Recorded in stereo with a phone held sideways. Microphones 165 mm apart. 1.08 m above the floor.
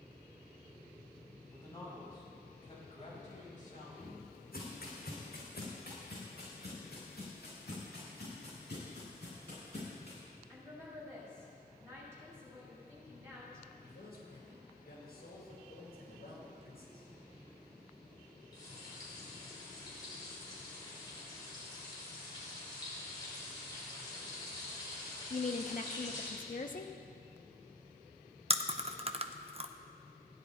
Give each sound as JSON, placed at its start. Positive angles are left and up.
{"t": 1.5, "sound": "a man speaking", "side_deg": 15, "distance_m": 5.5}
{"t": 4.0, "sound": "footsteps", "side_deg": 65, "distance_m": 3.0}
{"t": 10.5, "sound": "a woman speaking", "side_deg": -15, "distance_m": 5.0}
{"t": 13.8, "sound": "a man speaking", "side_deg": 70, "distance_m": 5.0}
{"t": 18.5, "sound": "frying", "side_deg": 25, "distance_m": 4.5}
{"t": 25.3, "sound": "a woman speaking", "side_deg": 55, "distance_m": 0.8}
{"t": 28.5, "sound": "chewing", "side_deg": -35, "distance_m": 0.6}